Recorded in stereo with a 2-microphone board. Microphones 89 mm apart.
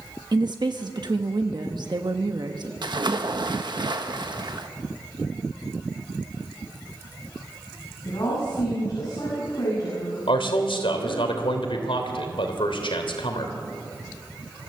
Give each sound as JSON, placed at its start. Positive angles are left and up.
{"t": 0.3, "sound": "a woman speaking", "side_deg": -55, "distance_m": 1.1}
{"t": 2.8, "sound": "a splash", "side_deg": -55, "distance_m": 1.4}
{"t": 8.1, "sound": "a woman speaking", "side_deg": 45, "distance_m": 8.0}
{"t": 10.3, "sound": "a man speaking", "side_deg": 80, "distance_m": 3.0}